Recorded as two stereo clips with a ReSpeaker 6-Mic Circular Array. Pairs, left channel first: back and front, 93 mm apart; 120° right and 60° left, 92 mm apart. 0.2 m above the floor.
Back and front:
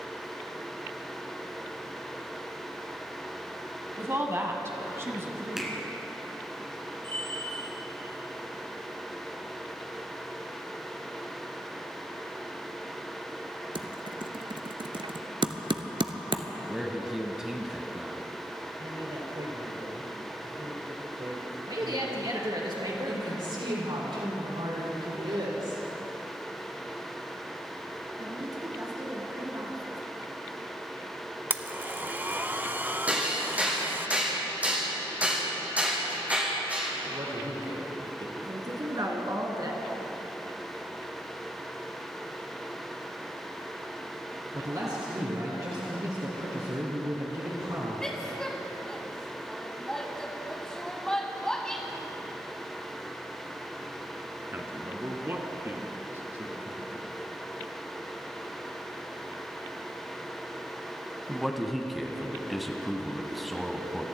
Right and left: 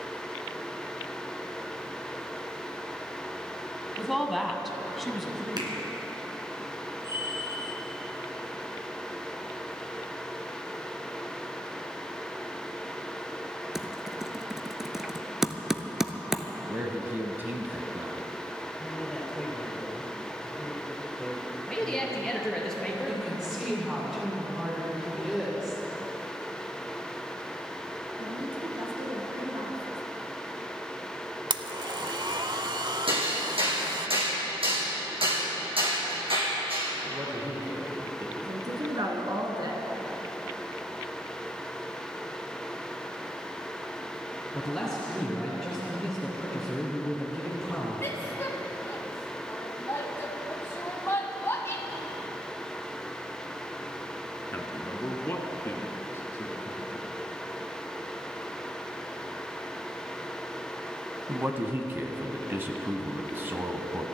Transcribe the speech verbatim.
With all that, she was pretty. Where did he obtain that from? Maybe at the editor of this paper you can see how hard it is. But last year, I just missed the professor who would have given time. What thing? What did he care for the disapproval of the sorrel book?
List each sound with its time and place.
4.0 s a woman speaking: 30° right, 1.7 m
5.6 s a finger snap: 85° left, 2.5 m
7.0 s a bell: 115° left, 6 m
13.8 s typing on a keyboard: 25° right, 0.9 m
16.7 s a man speaking: 75° left, 1.0 m
18.8 s a man speaking: 35° right, 5 m
21.7 s a man speaking: 35° right, 3.5 m
23.1 s a woman speaking: 20° right, 7 m
28.2 s a woman speaking: 40° left, 3 m
31.5 s a blender: 60° left, 0.5 m
33.1 s hammering: 75° left, 4.5 m
37.0 s a man speaking: 5° left, 4.5 m
38.4 s a woman speaking: 35° left, 2.5 m
44.5 s a man speaking: 40° right, 2.5 m
48.0 s a woman speaking: 105° right, 1.1 m
54.5 s a man speaking: 60° right, 1.7 m
61.3 s a man speaking: 90° left, 1.3 m